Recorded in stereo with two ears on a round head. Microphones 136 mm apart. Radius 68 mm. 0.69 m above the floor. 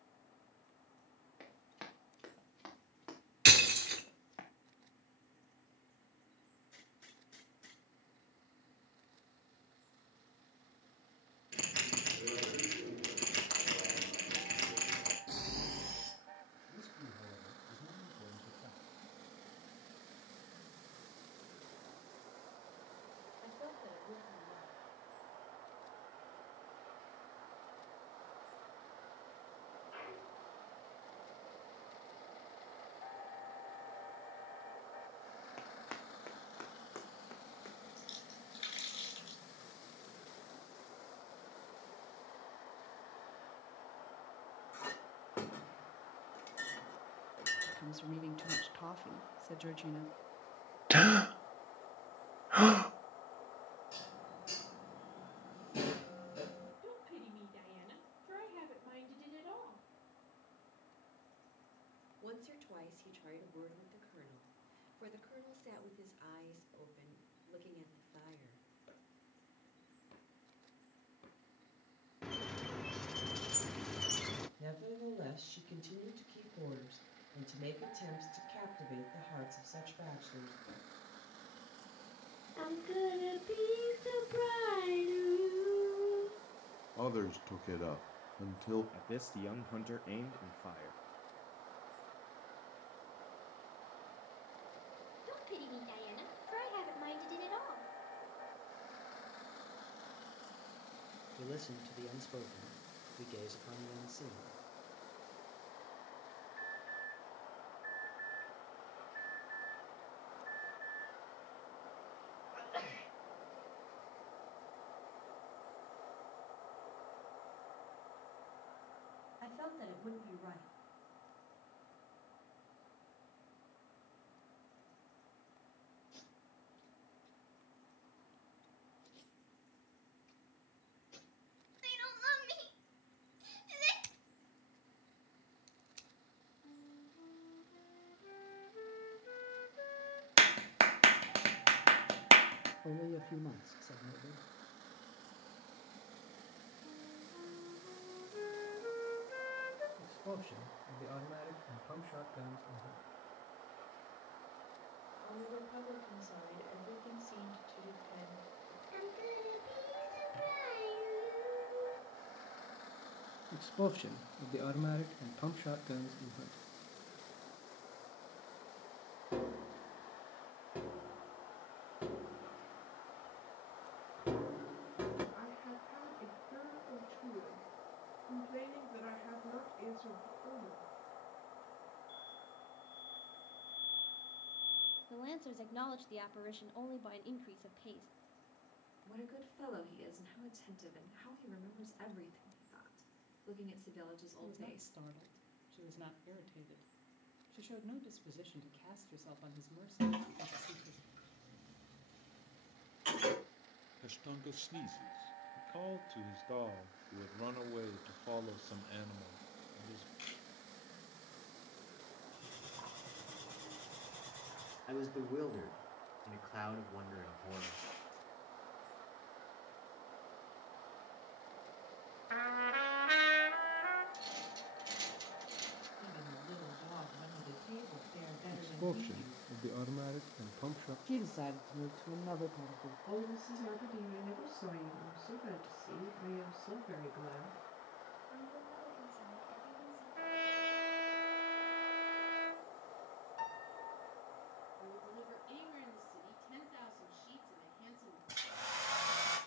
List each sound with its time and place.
1.4 s running footsteps: 5° right (ahead or behind), 6 m; by 4.5 s 35° left (ahead or behind), 2.5 m
3.5 s breaking glass: 75° right (ahead or behind), 1.2 m
6.7 s a gunshot: 5° left (ahead or behind), 9 m
11.5 s a bell: 70° right (ahead or behind), 4 m
15.3 s snoring: 75° right (ahead or behind), 4.5 m
16.7 s a man speaking: 30° right (ahead or behind), 3.5 m
23.4 s a woman speaking: 30° right (ahead or behind), 3 m
29.9 s a clunk: 10° left (ahead or behind), 6.5 m
35.6 s running footsteps: centre (ahead or behind), 2.5 m; by 37.8 s 25° left (ahead or behind), 3 m
38.0 s a splash: 35° left (ahead or behind), 7 m
44.7 s a clink: 15° left (ahead or behind), 1.2 m
47.7 s a woman speaking: centre (ahead or behind), 1.0 m
50.9 s a gasp: 10° right (ahead or behind), 0.6 m
53.9 s dishes clattering: 30° left (ahead or behind), 9.5 m
56.8 s a woman speaking: 40° right (ahead or behind), 3 m
62.2 s a woman speaking: 70° right (ahead or behind), 3 m
68.9 s chopping: 40° left (ahead or behind), 4 m
72.2 s a squeak: 5° left (ahead or behind), 0.5 m
74.6 s a woman speaking: 65° right (ahead or behind), 3.5 m
80.6 s a whoosh: 40° left (ahead or behind), 2.5 m
82.6 s singing: 10° left (ahead or behind), 1.1 m
87.0 s a man speaking: 20° left (ahead or behind), 0.8 m
88.9 s a man speaking: 15° left (ahead or behind), 0.5 m
95.3 s a woman speaking: 25° left (ahead or behind), 2.5 m
101.4 s a man speaking: 5° left (ahead or behind), 1.6 m
106.6 s an alarm: 5° left (ahead or behind), 9.5 m
112.5 s a sneeze: 5° left (ahead or behind), 3 m
119.4 s a woman speaking: 20° right (ahead or behind), 4.5 m
126.1 s tape being pulled: 20° left (ahead or behind), 9.5 m
131.8 s crying: 70° right (ahead or behind), 1.8 m
134.0 s scissors: 65° right (ahead or behind), 1.0 m
136.6 s a flute: 50° left (ahead or behind), 0.7 m
140.4 s a clap: 45° right (ahead or behind), 0.8 m
142.8 s a man speaking: 25° left (ahead or behind), 1.0 m
146.8 s a flute: 5° left (ahead or behind), 2 m
150.0 s a man speaking: 5° left (ahead or behind), 2.5 m
155.2 s a woman speaking: 40° left (ahead or behind), 3 m
158.9 s singing: 60° right (ahead or behind), 2 m
163.5 s a man speaking: 30° left (ahead or behind), 1.0 m
169.3 s tapping: 10° right (ahead or behind), 1.3 m
175.3 s a woman speaking: 15° left (ahead or behind), 7 m
182.1 s an explosion: 25° left (ahead or behind), 4 m
185.1 s a woman speaking: 35° left (ahead or behind), 1.0 m
189.1 s a woman speaking: 5° left (ahead or behind), 9 m
194.4 s a woman speaking: 40° right (ahead or behind), 1.7 m
200.0 s a toilet flushing: 50° right (ahead or behind), 2.5 m
204.0 s a man speaking: 55° right (ahead or behind), 0.9 m
205.6 s a man speaking: 45° right (ahead or behind), 1.0 m
210.2 s a camera shutter: 35° left (ahead or behind), 6 m
212.3 s cutlery clinking: 15° right (ahead or behind), 4.5 m
214.9 s a man speaking: centre (ahead or behind), 2 m
217.5 s crumpling: 10° left (ahead or behind), 7.5 m
222.3 s a trumpet: 85° right, 2 m
224.1 s a rattle: 30° right (ahead or behind), 0.9 m
226.0 s a woman speaking: 25° left (ahead or behind), 5.5 m
228.5 s a man speaking: 30° right (ahead or behind), 0.6 m
231.1 s a woman speaking: centre (ahead or behind), 0.8 m
233.1 s a woman speaking: 5° left (ahead or behind), 7.5 m
238.3 s a woman speaking: 15° right (ahead or behind), 3.5 m
240.2 s a trumpet: 65° right (ahead or behind), 2.5 m
243.4 s a piano: 25° left (ahead or behind), 1.8 m
244.8 s a woman speaking: 35° left (ahead or behind), 10 m
248.3 s a hair dryer: 20° right (ahead or behind), 5.5 m